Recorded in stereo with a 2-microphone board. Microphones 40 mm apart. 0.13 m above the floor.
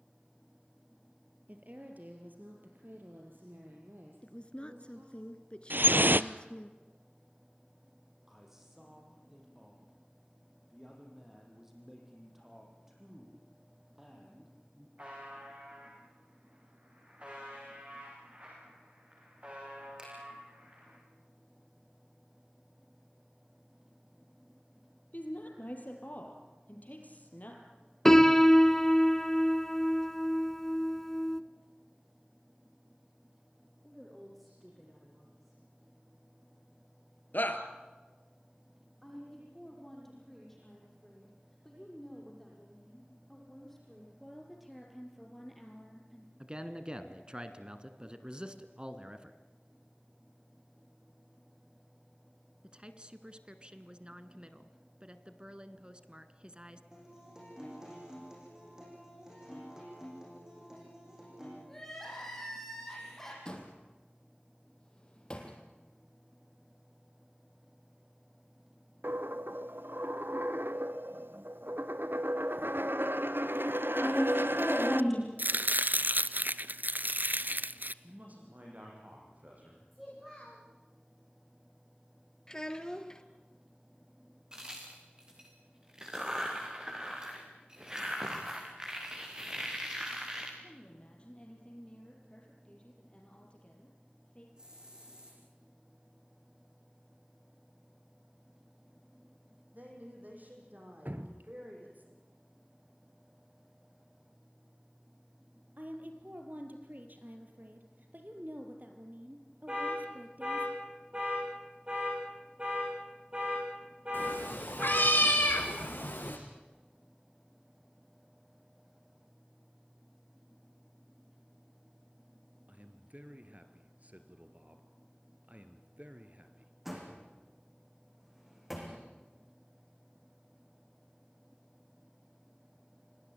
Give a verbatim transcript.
If Eridu was not the cradle of the Sumerian race, it was not something that she knew. I saw it all. The other man was making talk too, and is not nice at all, and takes snuff. Ah! I am a poor one to preach, I am afraid, but you know what that will mean. A worse break. Boil the terrapin for one hour and... Again and again they tried to melt it, but it resisted all their effort. The typed superscription was non-committal, but at the Berlin postmark, his eyes... They knew they should die and bury it. I am a poor one to preach, I am afraid, but you know what that will mean. A worse breakdown. I am very happy, said little Bob. I am very happy.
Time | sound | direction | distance
1.5 | a woman speaking | 45° right (ahead or behind) | 2.5 m
4.2 | a woman speaking | 30° left (ahead or behind) | 1.6 m
5.7 | dripping | 70° right (ahead or behind) | 0.6 m
8.3 | a man speaking | 10° right (ahead or behind) | 6 m
15.0 | a buzzer | 40° right (ahead or behind) | 8.5 m
20.0 | a finger snap | 20° right (ahead or behind) | 8.5 m
25.1 | a woman speaking | 50° left (ahead or behind) | 4.5 m
28.1 | a piano | 15° left (ahead or behind) | 0.7 m
33.8 | a woman speaking | 5° right (ahead or behind) | 6 m
37.3 | a shout | 55° left (ahead or behind) | 2 m
39.0 | a woman speaking | 10° left (ahead or behind) | 6.5 m
44.2 | a woman speaking | centre (ahead or behind) | 3.5 m
46.4 | a man speaking | 25° right (ahead or behind) | 1.6 m
52.6 | a woman speaking | 25° right (ahead or behind) | 1.3 m
56.9 | a guitar | 15° right (ahead or behind) | 8.5 m
61.7 | crying | 5° left (ahead or behind) | 6 m
63.5 | a door slam | 25° left (ahead or behind) | 3 m
69.0 | a dropped coin | 85° right | 0.6 m
74.0 | a woman speaking | centre (ahead or behind) | 8 m
75.4 | chopping | 60° right (ahead or behind) | 0.6 m
78.0 | a man speaking | 45° right (ahead or behind) | 7.5 m
79.9 | a child speaking | 5° right (ahead or behind) | 6 m
82.5 | a child speaking | 20° left (ahead or behind) | 1.9 m
84.5 | a crack | 20° right (ahead or behind) | 5 m
90.6 | a woman speaking | 30° left (ahead or behind) | 4.5 m
94.6 | a hiss | 25° right (ahead or behind) | 7.5 m
99.7 | a woman speaking | 50° right (ahead or behind) | 6 m
101.0 | dripping | 55° right (ahead or behind) | 1.1 m
105.8 | a woman speaking | 55° right (ahead or behind) | 3 m
109.7 | an alarm | 25° right (ahead or behind) | 7.5 m
114.1 | a cat meowing | 70° left (ahead or behind) | 3.5 m
122.7 | a man speaking | 45° right (ahead or behind) | 2 m
126.8 | a door slam | 10° right (ahead or behind) | 5 m